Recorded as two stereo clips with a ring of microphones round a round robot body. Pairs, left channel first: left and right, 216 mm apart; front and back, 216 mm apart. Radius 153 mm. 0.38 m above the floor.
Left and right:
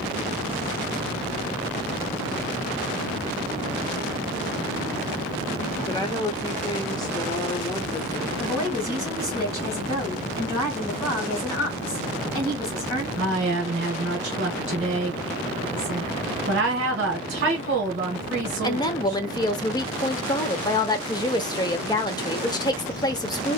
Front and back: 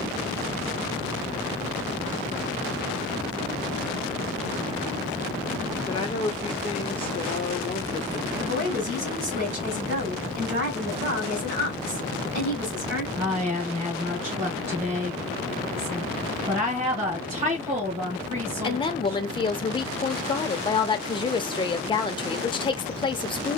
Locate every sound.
5.9 s a woman speaking: 35° left, 1.3 m
8.4 s a woman speaking: 160° left, 3 m
13.2 s a woman speaking: 115° right, 1.4 m
18.6 s a woman speaking: 40° left, 0.8 m